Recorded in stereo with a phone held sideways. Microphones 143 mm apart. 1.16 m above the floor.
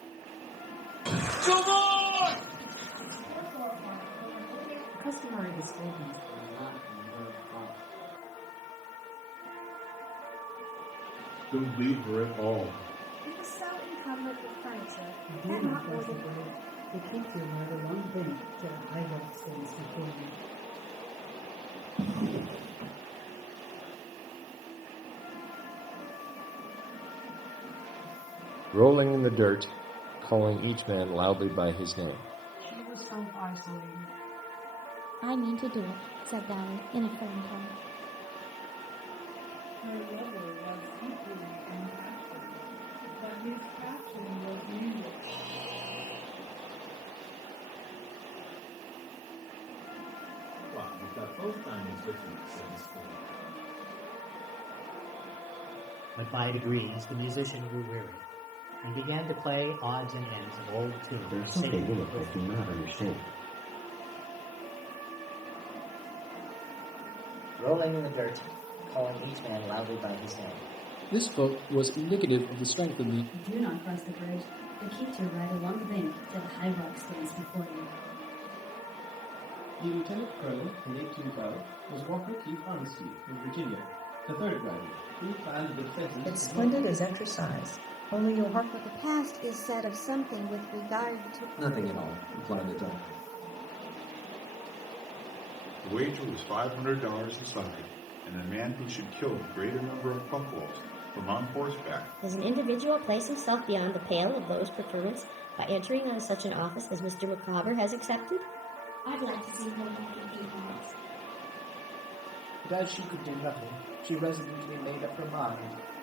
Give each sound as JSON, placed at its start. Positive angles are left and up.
{"t": 1.1, "sound": "a shout", "side_deg": -5, "distance_m": 8.5}
{"t": 3.2, "sound": "a woman speaking", "side_deg": -85, "distance_m": 3.5}
{"t": 4.9, "sound": "a woman speaking", "side_deg": -15, "distance_m": 2.0}
{"t": 6.3, "sound": "a man speaking", "side_deg": -40, "distance_m": 7.5}
{"t": 11.5, "sound": "a man speaking", "side_deg": 10, "distance_m": 2.5}
{"t": 13.2, "sound": "a woman speaking", "side_deg": -20, "distance_m": 1.6}
{"t": 15.3, "sound": "a woman speaking", "side_deg": -70, "distance_m": 1.5}
{"t": 22.0, "sound": "a drawer", "side_deg": -60, "distance_m": 0.6}
{"t": 28.7, "sound": "a man speaking", "side_deg": -30, "distance_m": 0.6}
{"t": 32.6, "sound": "a woman speaking", "side_deg": 10, "distance_m": 7.5}
{"t": 35.2, "sound": "a woman speaking", "side_deg": -35, "distance_m": 0.6}
{"t": 39.8, "sound": "a woman speaking", "side_deg": -80, "distance_m": 3.0}
{"t": 45.2, "sound": "a buzzer", "side_deg": -85, "distance_m": 3.0}
{"t": 50.7, "sound": "a man speaking", "side_deg": 5, "distance_m": 2.0}
{"t": 56.2, "sound": "a man speaking", "side_deg": -25, "distance_m": 1.5}
{"t": 61.3, "sound": "a man speaking", "side_deg": -15, "distance_m": 1.6}
{"t": 67.6, "sound": "a man speaking", "side_deg": -25, "distance_m": 2.5}
{"t": 71.1, "sound": "a man speaking", "side_deg": 35, "distance_m": 0.9}
{"t": 73.3, "sound": "a woman speaking", "side_deg": 0, "distance_m": 8.5}
{"t": 79.8, "sound": "a man speaking", "side_deg": -35, "distance_m": 6.0}
{"t": 86.2, "sound": "a woman speaking", "side_deg": 25, "distance_m": 1.2}
{"t": 88.7, "sound": "a woman speaking", "side_deg": -30, "distance_m": 0.8}
{"t": 91.6, "sound": "a man speaking", "side_deg": 30, "distance_m": 2.5}
{"t": 95.8, "sound": "a man speaking", "side_deg": -10, "distance_m": 2.5}
{"t": 102.2, "sound": "a woman speaking", "side_deg": -55, "distance_m": 0.9}
{"t": 109.0, "sound": "a woman speaking", "side_deg": -60, "distance_m": 3.0}
{"t": 112.6, "sound": "a man speaking", "side_deg": -40, "distance_m": 3.0}